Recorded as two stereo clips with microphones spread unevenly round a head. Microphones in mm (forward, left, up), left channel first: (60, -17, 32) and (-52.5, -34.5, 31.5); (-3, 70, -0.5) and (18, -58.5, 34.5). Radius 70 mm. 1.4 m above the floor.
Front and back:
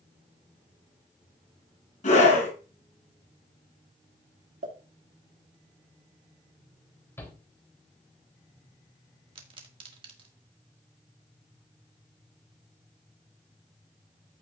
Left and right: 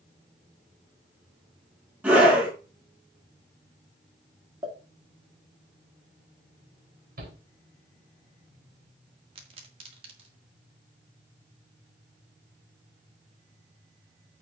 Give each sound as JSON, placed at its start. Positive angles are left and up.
{"t": 2.0, "sound": "a scream", "azimuth_deg": 0, "distance_m": 7.5}
{"t": 4.6, "sound": "a pop", "azimuth_deg": -150, "distance_m": 2.5}
{"t": 7.2, "sound": "a shout", "azimuth_deg": -60, "distance_m": 3.5}
{"t": 9.3, "sound": "a pop", "azimuth_deg": -130, "distance_m": 1.9}